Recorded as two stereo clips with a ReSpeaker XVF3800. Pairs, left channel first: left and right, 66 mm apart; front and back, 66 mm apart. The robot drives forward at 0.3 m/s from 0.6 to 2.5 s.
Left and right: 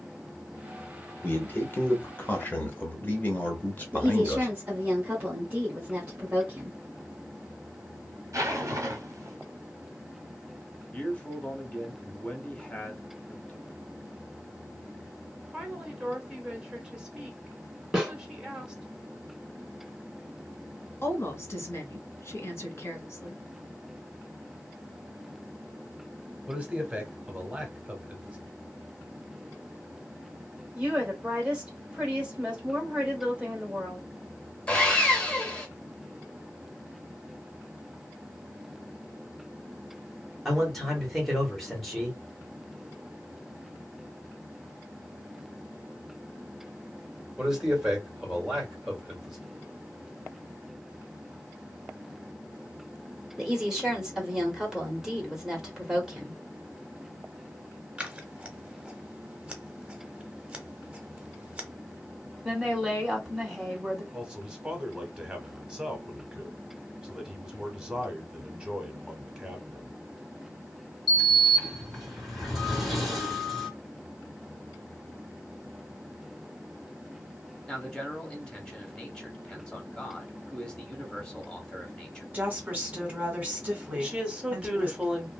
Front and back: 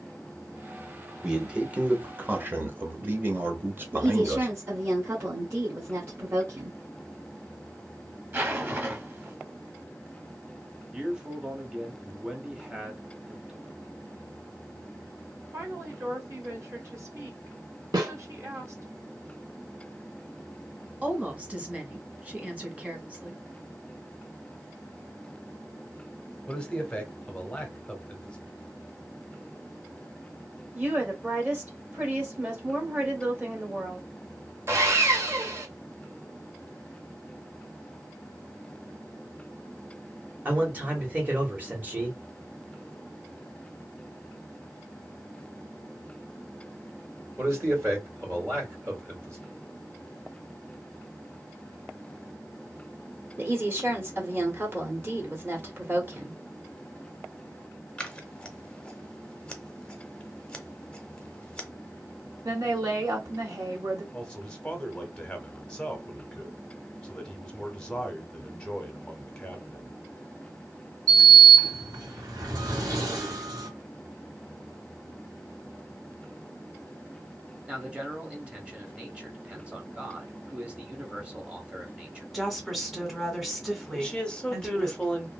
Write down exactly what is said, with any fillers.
We had taken the precaution of leaving our boots behind us. The assurance of the young couple indeed was enough to provoke him. Years rolled on again, and Wendy had... Finally, Dorothy ventured to speak, so she asked. Almost as many, she answered carelessly. What is the effect of a lack of emphasis? You are the brightest, prettiest, most warm-hearted little thing in the world. I want time to think it over, said she. What is the effect of a lack of emphasis? The easy assurance of the young couple indeed was enough to provoke him. Then they lay up in the hay where the... Also, his father liked to have it himself when he could, so that he was more desired than enjoyed among the cabinet. Now the general intention of nature depends on God, who is the universal author of nature. Jasper stood rather stiffly. She is so dutiful and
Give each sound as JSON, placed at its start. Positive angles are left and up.
{"t": 1.2, "sound": "a man speaking", "azimuth_deg": 110, "distance_m": 0.9}
{"t": 3.9, "sound": "a woman speaking", "azimuth_deg": -145, "distance_m": 1.3}
{"t": 8.3, "sound": "a zipper", "azimuth_deg": -125, "distance_m": 1.1}
{"t": 10.9, "sound": "a man speaking", "azimuth_deg": 120, "distance_m": 0.8}
{"t": 15.5, "sound": "a woman speaking", "azimuth_deg": -160, "distance_m": 1.3}
{"t": 17.9, "sound": "a snare drum", "azimuth_deg": -175, "distance_m": 1.4}
{"t": 21.0, "sound": "a woman speaking", "azimuth_deg": 120, "distance_m": 1.2}
{"t": 26.5, "sound": "a man speaking", "azimuth_deg": -50, "distance_m": 0.8}
{"t": 30.7, "sound": "a woman speaking", "azimuth_deg": -145, "distance_m": 1.6}
{"t": 34.7, "sound": "sawing", "azimuth_deg": 155, "distance_m": 1.0}
{"t": 40.5, "sound": "a man speaking", "azimuth_deg": 175, "distance_m": 1.4}
{"t": 47.4, "sound": "a man speaking", "azimuth_deg": -165, "distance_m": 1.8}
{"t": 53.4, "sound": "a woman speaking", "azimuth_deg": -165, "distance_m": 1.4}
{"t": 58.0, "sound": "scissors", "azimuth_deg": -45, "distance_m": 0.8}
{"t": 62.4, "sound": "a woman speaking", "azimuth_deg": -170, "distance_m": 2.5}
{"t": 64.1, "sound": "a man speaking", "azimuth_deg": -40, "distance_m": 0.8}
{"t": 71.1, "sound": "a sliding door", "azimuth_deg": -175, "distance_m": 2.5}
{"t": 77.7, "sound": "a man speaking", "azimuth_deg": 145, "distance_m": 1.0}
{"t": 82.3, "sound": "a woman speaking", "azimuth_deg": -90, "distance_m": 1.4}
{"t": 83.9, "sound": "a woman speaking", "azimuth_deg": -45, "distance_m": 0.8}